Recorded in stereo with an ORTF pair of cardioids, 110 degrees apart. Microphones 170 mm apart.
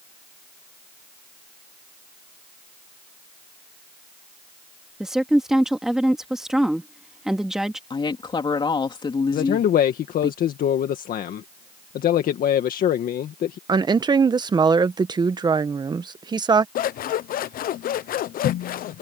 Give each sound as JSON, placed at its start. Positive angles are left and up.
{"t": 5.0, "sound": "a woman speaking", "azimuth_deg": -5}
{"t": 7.9, "sound": "a woman speaking", "azimuth_deg": 25}
{"t": 9.3, "sound": "a man speaking", "azimuth_deg": 55}
{"t": 13.7, "sound": "a woman speaking", "azimuth_deg": -25}
{"t": 16.8, "sound": "scissors", "azimuth_deg": 60}